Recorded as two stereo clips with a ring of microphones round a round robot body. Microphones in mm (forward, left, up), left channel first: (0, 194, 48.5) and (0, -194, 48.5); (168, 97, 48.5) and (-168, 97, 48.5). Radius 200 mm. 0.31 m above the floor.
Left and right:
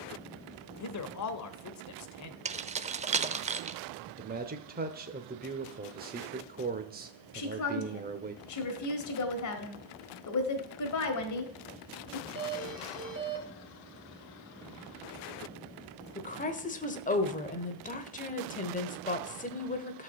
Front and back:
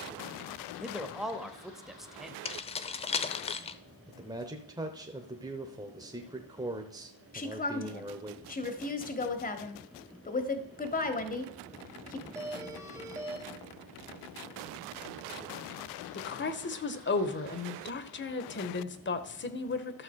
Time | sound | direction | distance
0.8 | a man speaking | 90° left | 1.2 m
2.5 | keys jangling | 45° right | 0.6 m
4.1 | a man speaking | 115° right | 0.9 m
7.3 | a woman speaking | 60° left | 1.6 m
12.3 | a doorbell | 105° right | 2 m
16.1 | a woman speaking | 30° left | 1.2 m